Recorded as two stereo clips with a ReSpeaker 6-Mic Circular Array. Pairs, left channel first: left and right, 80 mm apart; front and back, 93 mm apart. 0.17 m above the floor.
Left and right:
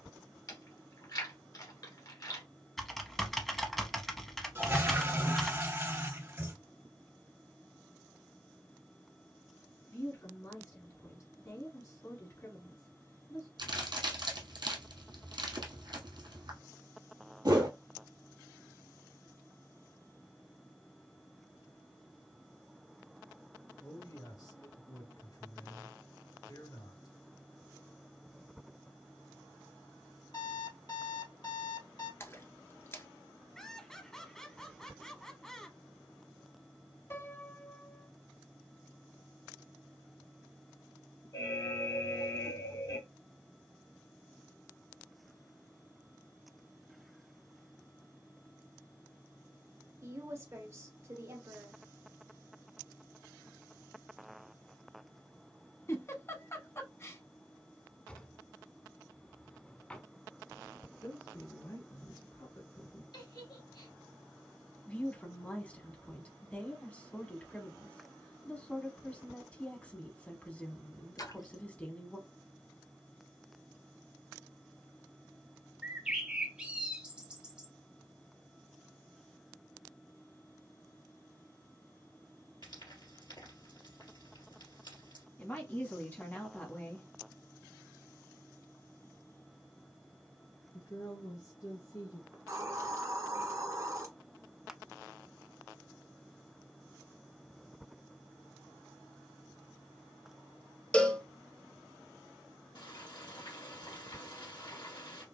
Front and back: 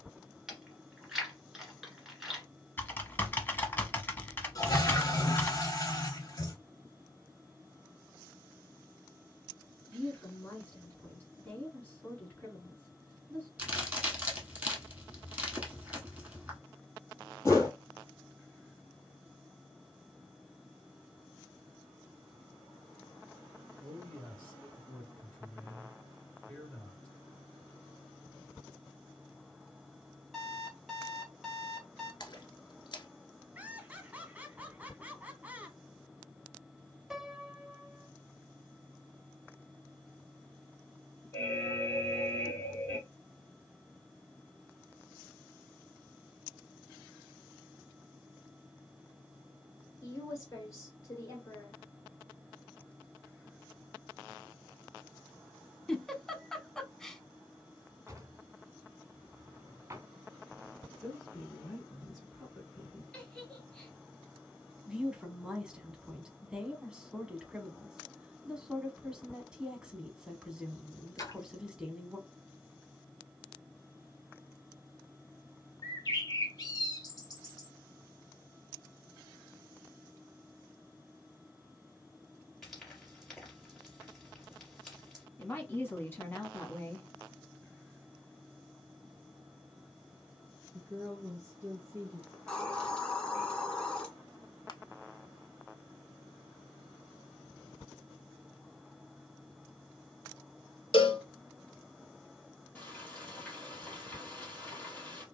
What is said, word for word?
Viewed from my standpoint, they are sordid criminals. Most Oh yes, it would, Countryman. Fear not. He who whispers to the Emperor. Filthy lightning's puppet baby. Viewed from my standpoint, they are sordid criminals. The sort of person that T X meets, I presume, in the course of his daily work. It might easily turn out that way. The girl was still seated.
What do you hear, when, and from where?
0.5 s chewing: 95° left, 1.7 m
2.8 s typing on a keyboard: 5° left, 0.9 m
4.5 s a toilet flushing: 40° right, 2 m
9.9 s a woman speaking: 65° left, 1.8 m
13.6 s a crack: 105° right, 1.4 m
17.4 s a whoosh: 55° right, 1.4 m
23.8 s a man speaking: 80° left, 3 m
30.3 s an alarm clock: 95° left, 2.5 m
32.2 s a splash: 35° left, 0.8 m
33.5 s laughter: 165° left, 1.0 m
37.1 s a piano: 100° left, 0.6 m
41.3 s an alarm: 75° left, 2 m
50.0 s a woman speaking: 50° right, 2 m
55.9 s a giggle: 80° left, 0.7 m
58.1 s a drawer: 155° left, 0.7 m
61.0 s a woman speaking: 95° left, 1.5 m
63.1 s a giggle: 80° left, 1.6 m
64.9 s a woman speaking: 120° left, 1.1 m
71.2 s a splash: 50° left, 0.8 m
75.8 s a bird: 20° right, 2.0 m
82.6 s frying: 85° left, 3 m
85.4 s a woman speaking: 40° left, 1.4 m
90.7 s a woman speaking: 115° left, 2.5 m
92.3 s a hiss: 75° right, 1.4 m
94.7 s crushing: 10° right, 0.5 m
100.9 s a cowbell: 15° left, 0.7 m
102.8 s frying: 70° left, 2.5 m